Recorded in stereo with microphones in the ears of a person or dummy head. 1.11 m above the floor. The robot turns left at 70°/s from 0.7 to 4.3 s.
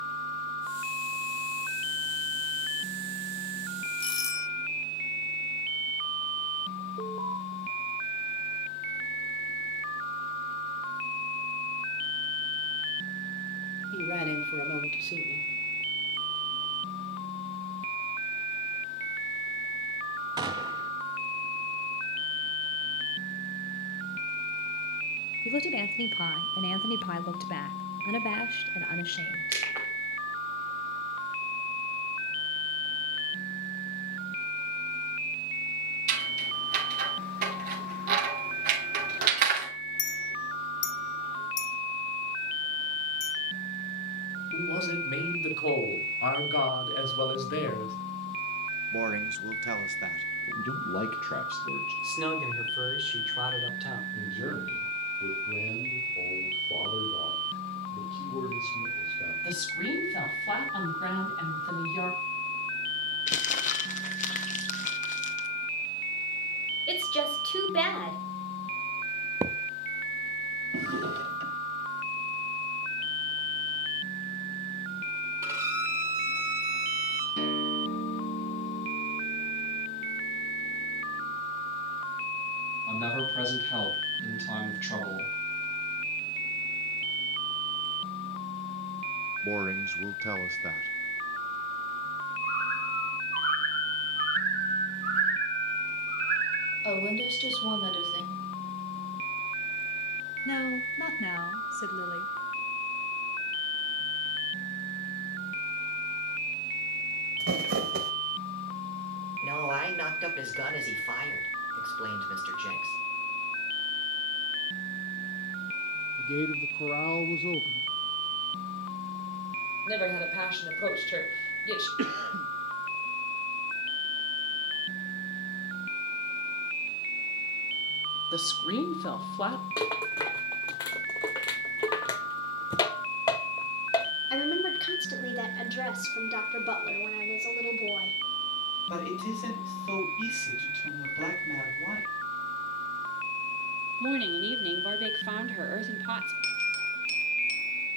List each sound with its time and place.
4.0 s a doorbell: 25° left (ahead or behind), 1.1 m; by 4.5 s 15° left (ahead or behind), 1.1 m
7.0 s an alarm: 40° left (ahead or behind), 2 m
13.9 s a man speaking: 40° left (ahead or behind), 2.5 m
20.4 s a gunshot: 20° right (ahead or behind), 0.6 m
25.4 s a woman speaking: 40° left (ahead or behind), 0.9 m
29.5 s crushing: 15° right (ahead or behind), 4 m
36.1 s scissors: 45° right (ahead or behind), 3 m
40.0 s a clink: 65° left (ahead or behind), 2 m
44.5 s a man speaking: 55° left (ahead or behind), 3 m
48.9 s a man speaking: 60° right (ahead or behind), 0.9 m
50.5 s a man speaking: 40° left (ahead or behind), 1.1 m
52.0 s a man speaking: 5° right (ahead or behind), 5 m
54.1 s a man speaking: 35° left (ahead or behind), 5 m
59.4 s a woman speaking: 25° left (ahead or behind), 8 m
63.3 s crumpling: 35° left (ahead or behind), 0.9 m
66.9 s a woman speaking: 5° left (ahead or behind), 4.5 m
69.4 s a thud: 15° right (ahead or behind), 0.7 m
70.7 s a drawer: 60° right (ahead or behind), 2.5 m
75.4 s a violin: 15° right (ahead or behind), 2.5 m
77.4 s a guitar: 45° left (ahead or behind), 3 m
82.9 s a man speaking: 10° left (ahead or behind), 8.5 m
89.4 s a man speaking: 15° right (ahead or behind), 0.6 m
92.4 s a bird: 50° right (ahead or behind), 3 m
96.8 s a woman speaking: 30° left (ahead or behind), 5 m
100.5 s a woman speaking: 45° left (ahead or behind), 1.2 m
107.4 s crumpling: 65° right (ahead or behind), 1.9 m
109.4 s a man speaking: 5° right (ahead or behind), 5.5 m
116.2 s a man speaking: 20° left (ahead or behind), 0.5 m
119.8 s a woman speaking: 20° left (ahead or behind), 5 m
122.0 s a cough: 80° right, 1.6 m
128.3 s a woman speaking: 25° left (ahead or behind), 2 m
129.8 s a rattle: 20° left (ahead or behind), 1.0 m
134.3 s a woman speaking: 20° left (ahead or behind), 4 m
138.9 s a man speaking: 35° left (ahead or behind), 6.5 m
144.0 s a woman speaking: 35° right (ahead or behind), 1.8 m
146.4 s a bell: 45° left (ahead or behind), 1.4 m